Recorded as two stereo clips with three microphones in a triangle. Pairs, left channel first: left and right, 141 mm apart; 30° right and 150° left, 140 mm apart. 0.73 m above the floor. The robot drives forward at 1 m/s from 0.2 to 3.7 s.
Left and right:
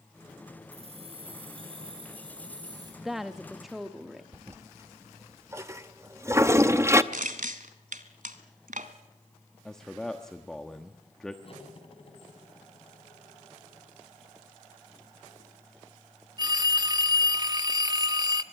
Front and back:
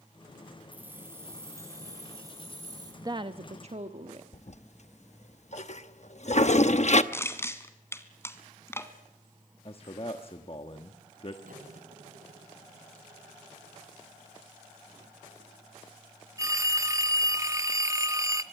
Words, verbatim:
That is a betrothal ring. As for that, said Balin, Drit.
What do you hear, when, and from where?
0.7 s keys jangling: 130° right, 3.5 m; by 2.9 s 150° right, 5.5 m
3.0 s a woman speaking: 175° right, 0.6 m; by 4.2 s straight behind, 1.1 m
4.3 s a toilet flushing: 25° right, 0.8 m
7.1 s crushing: 100° right, 1.5 m
9.7 s a man speaking: 5° left, 1.2 m
11.4 s cutlery clinking: 135° left, 3.5 m
16.4 s a phone ringing: 145° right, 1.0 m